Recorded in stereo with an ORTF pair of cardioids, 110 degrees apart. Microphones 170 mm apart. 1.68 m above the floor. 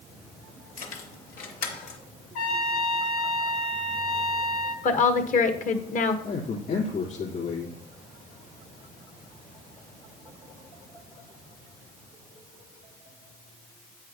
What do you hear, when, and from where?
0.8 s keys jangling: 50° left, 1.9 m; by 2.0 s 70° left, 1.9 m
2.4 s a trumpet: 55° left, 1.3 m
4.8 s a woman speaking: 45° left, 1.3 m
6.2 s a man speaking: 50° left, 3.5 m